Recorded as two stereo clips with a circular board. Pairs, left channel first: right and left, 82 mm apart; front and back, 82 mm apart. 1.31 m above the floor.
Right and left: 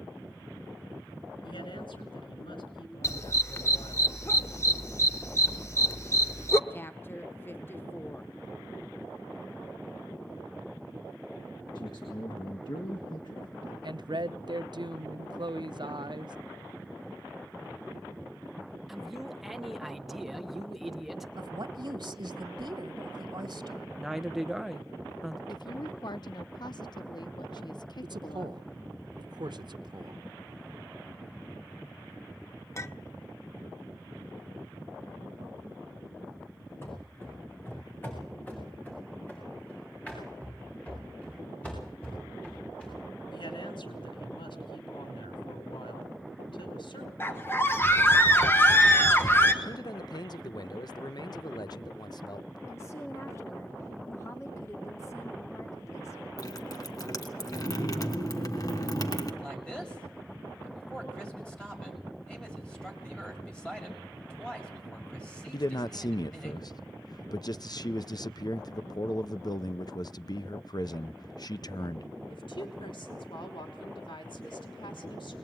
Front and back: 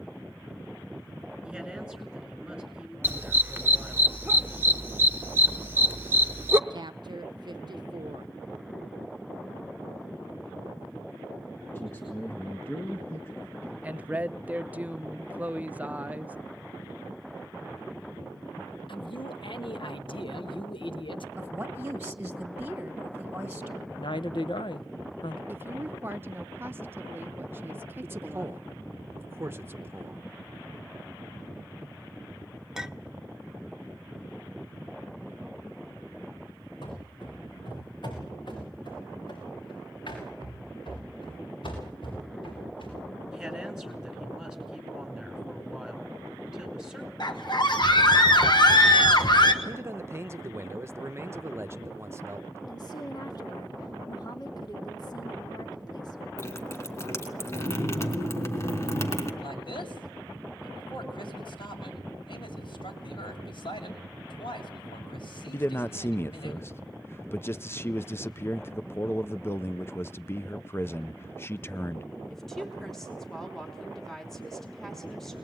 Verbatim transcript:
He had answered that he must keep on there for a while. Chapter fifty-four. And read their doom in Chloe's eyes. Have you any idea, you idiot? Of what use is the beard of the oyster? Neither did I. Huh. If you require to know positively what she is capable It's a poem. Of course it's a poem. He had answered that he must keep on there for a while, till the servant... Printed on the panes of the window is the remains of a legend that once held. And soon afterward, Muhammad could have been seen in the marketplace. Like this? Before Chris could stop it, Amos had struck the earth beside him twice before Chris seized He did not see me at first, but just as she was disappearing through the portal of the building which was to be her prison, she turned. If two persons while walking divides his capacity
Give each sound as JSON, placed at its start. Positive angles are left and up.
{"t": 1.4, "sound": "a woman speaking", "azimuth_deg": -100, "distance_m": 6.5}
{"t": 3.0, "sound": "a dog barking", "azimuth_deg": -125, "distance_m": 1.2}
{"t": 6.7, "sound": "a woman speaking", "azimuth_deg": -155, "distance_m": 0.6}
{"t": 11.8, "sound": "a man speaking", "azimuth_deg": -65, "distance_m": 1.7}
{"t": 13.8, "sound": "a woman speaking", "azimuth_deg": 110, "distance_m": 0.6}
{"t": 18.9, "sound": "a man speaking", "azimuth_deg": 5, "distance_m": 1.1}
{"t": 21.4, "sound": "a woman speaking", "azimuth_deg": 105, "distance_m": 1.5}
{"t": 24.0, "sound": "a woman speaking", "azimuth_deg": 5, "distance_m": 1.0}
{"t": 25.5, "sound": "a woman speaking", "azimuth_deg": -115, "distance_m": 0.7}
{"t": 28.0, "sound": "a man speaking", "azimuth_deg": 115, "distance_m": 0.8}
{"t": 32.8, "sound": "a clink", "azimuth_deg": -100, "distance_m": 0.7}
{"t": 36.8, "sound": "running footsteps", "azimuth_deg": -30, "distance_m": 7.0}
{"t": 43.3, "sound": "a woman speaking", "azimuth_deg": -95, "distance_m": 5.0}
{"t": 47.2, "sound": "a scream", "azimuth_deg": -25, "distance_m": 1.2}
{"t": 49.6, "sound": "a man speaking", "azimuth_deg": -120, "distance_m": 0.9}
{"t": 52.7, "sound": "a woman speaking", "azimuth_deg": -35, "distance_m": 2.5}
{"t": 56.4, "sound": "dripping", "azimuth_deg": -55, "distance_m": 2.5}
{"t": 59.4, "sound": "a man speaking", "azimuth_deg": -10, "distance_m": 6.5}
{"t": 65.5, "sound": "a man speaking", "azimuth_deg": -60, "distance_m": 0.6}
{"t": 72.3, "sound": "a woman speaking", "azimuth_deg": -85, "distance_m": 3.5}